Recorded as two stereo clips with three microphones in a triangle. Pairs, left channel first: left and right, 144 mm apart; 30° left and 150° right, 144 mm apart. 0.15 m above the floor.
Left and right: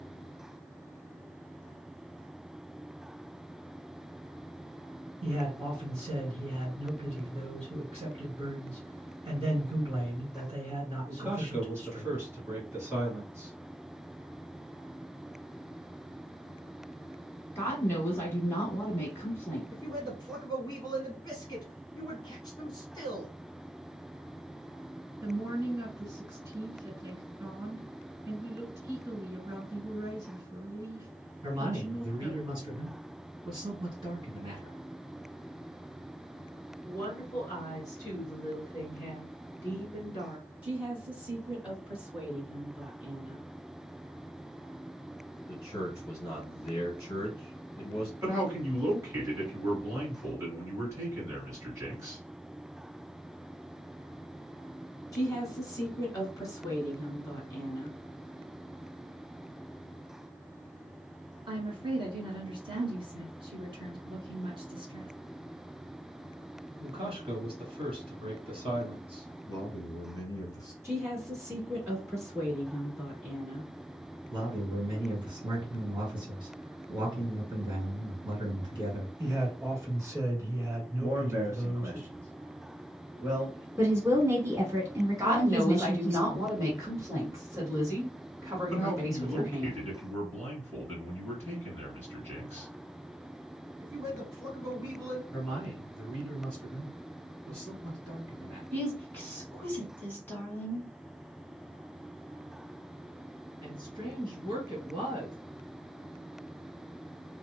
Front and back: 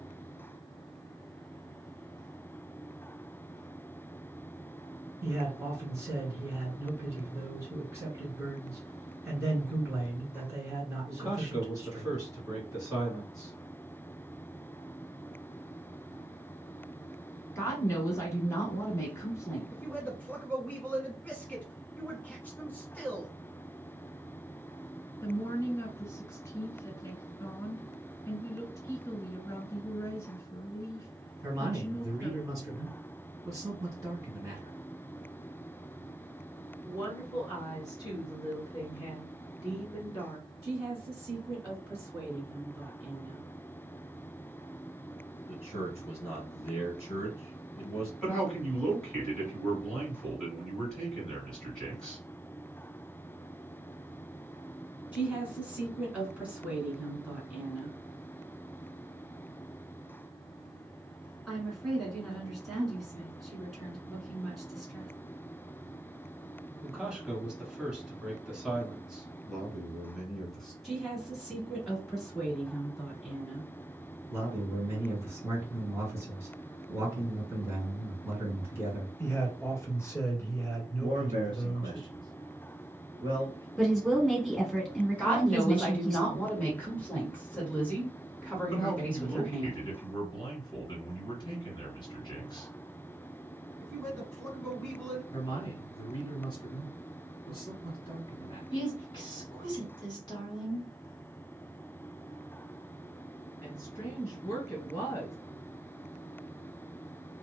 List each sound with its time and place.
5.2 s a man speaking: 95° right, 1.8 m
11.1 s a man speaking: 140° right, 1.5 m
17.6 s a woman speaking: 45° left, 1.0 m
19.7 s a man speaking: 95° left, 1.2 m
25.2 s a woman speaking: 35° right, 2.0 m
31.4 s a man speaking: 110° right, 1.9 m
36.8 s a woman speaking: 60° left, 1.2 m
40.6 s a woman speaking: 165° right, 1.5 m
45.5 s a man speaking: 60° left, 1.8 m
48.2 s a man speaking: 50° right, 1.8 m
55.1 s a woman speaking: 135° left, 1.3 m
61.5 s a woman speaking: 60° right, 1.6 m
66.8 s a man speaking: 65° right, 1.5 m
69.5 s a man speaking: 115° left, 1.1 m
70.8 s a woman speaking: 50° right, 1.3 m
74.3 s a man speaking: 100° right, 1.9 m
79.2 s a man speaking: 30° right, 1.3 m
81.0 s a man speaking: 145° right, 1.2 m
83.8 s a woman speaking: 60° right, 1.2 m
85.2 s a woman speaking: 40° right, 1.5 m
88.7 s a man speaking: 35° left, 1.9 m
93.8 s a man speaking: 50° right, 1.9 m
95.3 s a man speaking: 10° left, 1.8 m
98.7 s a woman speaking: 25° left, 1.6 m
103.6 s a woman speaking: 30° right, 1.6 m